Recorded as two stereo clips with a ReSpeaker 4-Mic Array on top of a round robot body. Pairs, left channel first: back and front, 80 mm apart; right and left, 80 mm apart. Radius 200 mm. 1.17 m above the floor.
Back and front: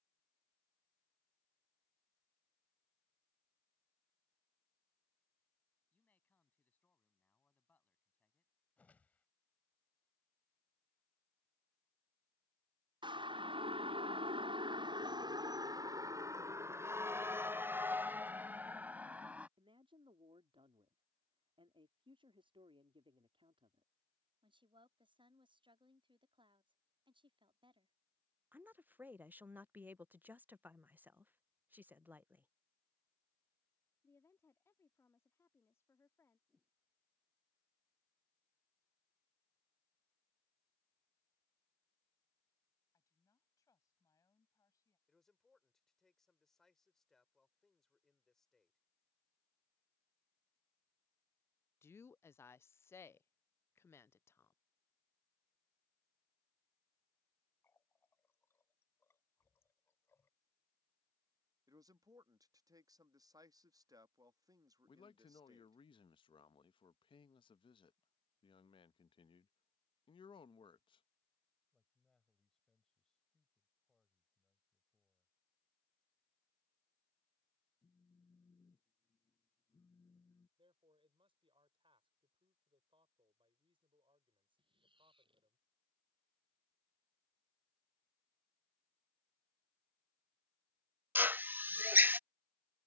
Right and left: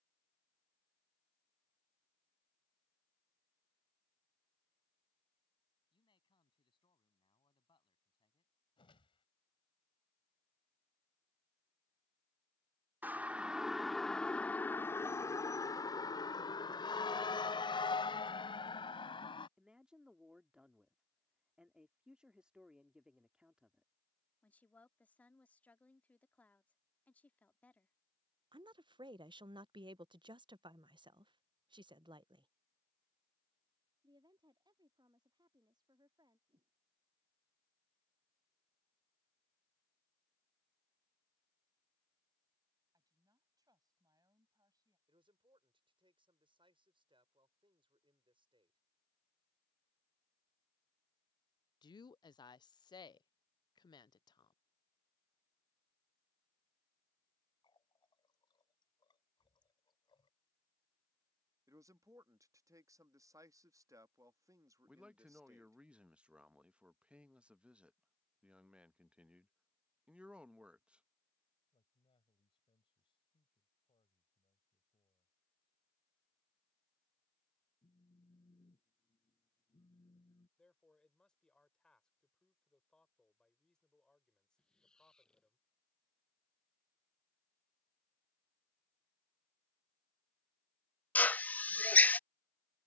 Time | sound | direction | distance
5.9 | a man speaking | 110° right | ?
8.8 | a whoosh | 110° right | ?
13.0 | a siren | 20° left | ?
19.6 | a man speaking | 10° left | ?
24.4 | a woman speaking | 20° right | ?
28.5 | a woman speaking | 70° left | ?
34.0 | a woman speaking | 120° left | ?
36.5 | a whoosh | 85° left | ?
42.9 | a woman speaking | 130° left | ?
45.1 | a man speaking | 95° left | ?
51.8 | a woman speaking | 120° right | ?
57.6 | a running tap | 120° right | ?
61.7 | a man speaking | 40° left | ?
64.9 | a man speaking | 165° left | ?
71.7 | a man speaking | 95° right | ?
77.8 | a phone buzzing | 135° right | ?
80.6 | a man speaking | 10° right | ?
84.6 | a squeak | 10° right | ?
91.2 | a drill | 40° right | ?